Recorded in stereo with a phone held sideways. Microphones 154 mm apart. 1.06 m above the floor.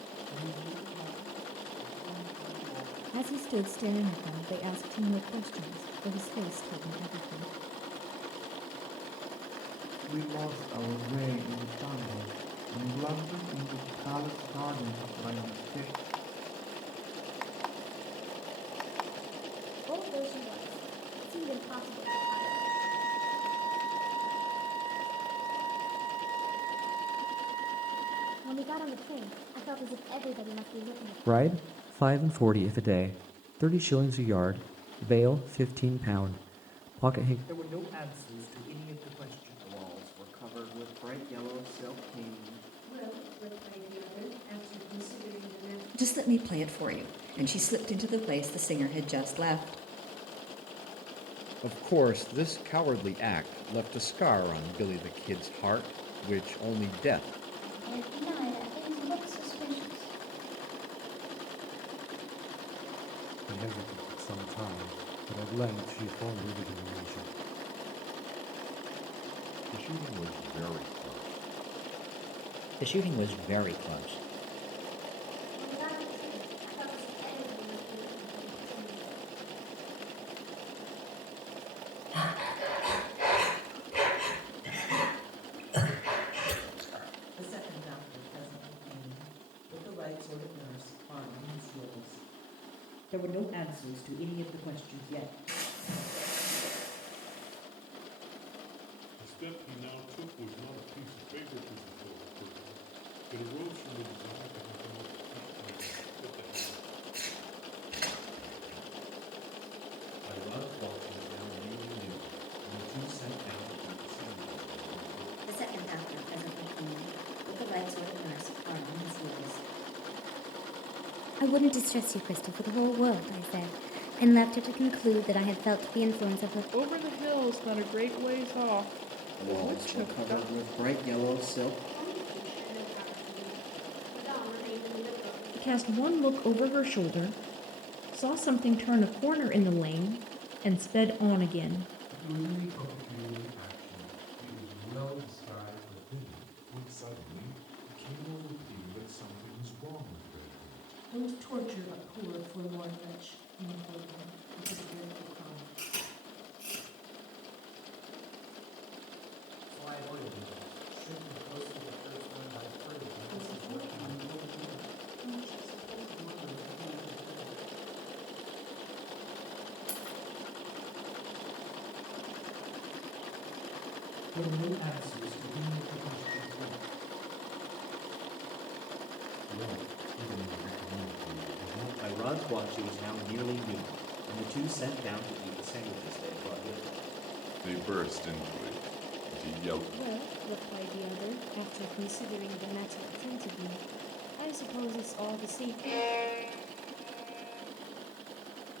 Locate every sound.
0.3 s a man speaking: 40° left (ahead or behind), 7 m; by 3.0 s 45° left (ahead or behind), 5.5 m
3.1 s a woman speaking: 40° right (ahead or behind), 0.8 m
10.1 s a man speaking: 20° right (ahead or behind), 1.8 m
15.9 s an alarm clock: 5° left (ahead or behind), 0.8 m
19.9 s a woman speaking: 15° right (ahead or behind), 1.9 m
22.0 s a trumpet: 75° left (ahead or behind), 4 m
28.4 s a woman speaking: 30° right (ahead or behind), 0.8 m
31.3 s a man speaking: 15° right (ahead or behind), 0.5 m
37.5 s a man speaking: 15° right (ahead or behind), 2.5 m
39.6 s a man speaking: 5° right (ahead or behind), 2.5 m
42.8 s a woman speaking: 85° left, 9 m
45.9 s a woman speaking: 75° right (ahead or behind), 1.6 m
51.6 s a man speaking: 75° left (ahead or behind), 0.6 m
57.5 s a woman speaking: 30° left (ahead or behind), 4.5 m
63.5 s a man speaking: 15° left (ahead or behind), 0.8 m
69.7 s a man speaking: 5° left (ahead or behind), 0.9 m
72.8 s a man speaking: 50° left (ahead or behind), 0.8 m
75.5 s a woman speaking: 45° left (ahead or behind), 9 m
82.1 s breathing: 55° left (ahead or behind), 10 m
87.4 s a woman speaking: 10° left (ahead or behind), 5.5 m
93.1 s a man speaking: 65° left (ahead or behind), 1.8 m
95.5 s a splash: 90° left, 8.5 m
99.2 s a man speaking: 65° left (ahead or behind), 3 m
105.7 s tearing paper: 85° right, 5.5 m
110.2 s a man speaking: 75° left (ahead or behind), 8.5 m
115.5 s a woman speaking: 80° left, 3 m
121.4 s a woman speaking: 65° left (ahead or behind), 0.7 m
126.7 s a woman speaking: 65° right (ahead or behind), 0.9 m
129.4 s a man speaking: 65° left (ahead or behind), 1.7 m
131.9 s a woman speaking: 70° left (ahead or behind), 4.5 m
135.6 s a woman speaking: 55° left (ahead or behind), 0.8 m
142.1 s a man speaking: 25° left (ahead or behind), 8.5 m
146.1 s a man speaking: 35° right (ahead or behind), 3.5 m
151.1 s a woman speaking: 5° right (ahead or behind), 8 m
154.7 s a camera shutter: 55° left (ahead or behind), 8 m
159.7 s a man speaking: 30° left (ahead or behind), 8.5 m
163.3 s a woman speaking: 65° left (ahead or behind), 8 m
169.9 s keys jangling: 85° left, 4 m
174.3 s a man speaking: 30° left (ahead or behind), 7 m
176.2 s a microwave: 40° left (ahead or behind), 2.5 m
179.5 s a man speaking: 5° right (ahead or behind), 6 m
182.0 s a man speaking: 15° left (ahead or behind), 2.5 m
187.6 s a man speaking: 5° right (ahead or behind), 1.8 m
189.9 s a woman speaking: 45° left (ahead or behind), 1.3 m
195.8 s a violin: 55° left (ahead or behind), 10 m